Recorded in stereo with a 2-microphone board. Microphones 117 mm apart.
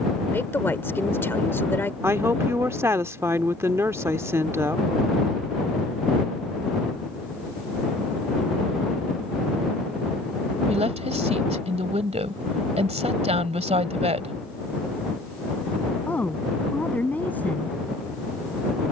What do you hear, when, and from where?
0.3 s a woman speaking: 20° left (ahead or behind)
2.0 s a woman speaking: 25° right (ahead or behind)
10.7 s a woman speaking: 65° right (ahead or behind)
16.1 s a woman speaking: 15° left (ahead or behind)